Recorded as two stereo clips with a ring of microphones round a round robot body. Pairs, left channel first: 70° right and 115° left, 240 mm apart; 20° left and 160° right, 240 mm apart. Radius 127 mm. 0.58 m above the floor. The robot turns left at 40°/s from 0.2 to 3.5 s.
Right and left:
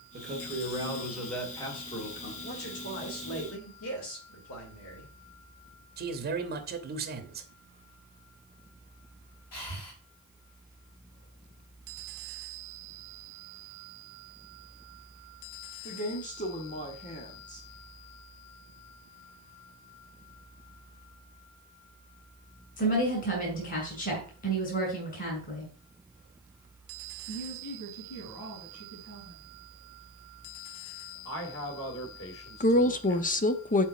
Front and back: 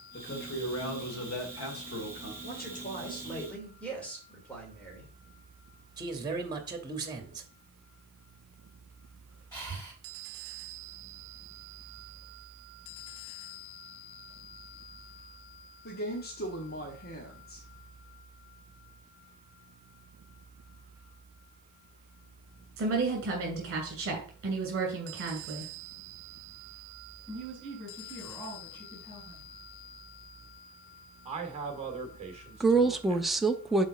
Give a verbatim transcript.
The country around was of that pastoral kind. Once or twice lately, yes, replied Mary. She is very much at loose ends. The game's still in my hands. Somebody had come in to cash a check, and he was working mechanically. He was eager to hear all that she could tell him. I have other patients. Girls wore silk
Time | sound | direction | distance
0.1 | a man speaking | 65° left | 2 m
2.4 | a man speaking | 20° right | 3 m
6.0 | a man speaking | 135° left | 1.2 m
9.5 | breathing | 55° right | 4.5 m
15.8 | a woman speaking | 15° right | 1.2 m
22.8 | a woman speaking | 115° right | 2.5 m
27.3 | a woman speaking | 50° right | 4.5 m
31.2 | a man speaking | 95° right | 2 m
32.6 | a woman speaking | 70° right | 0.7 m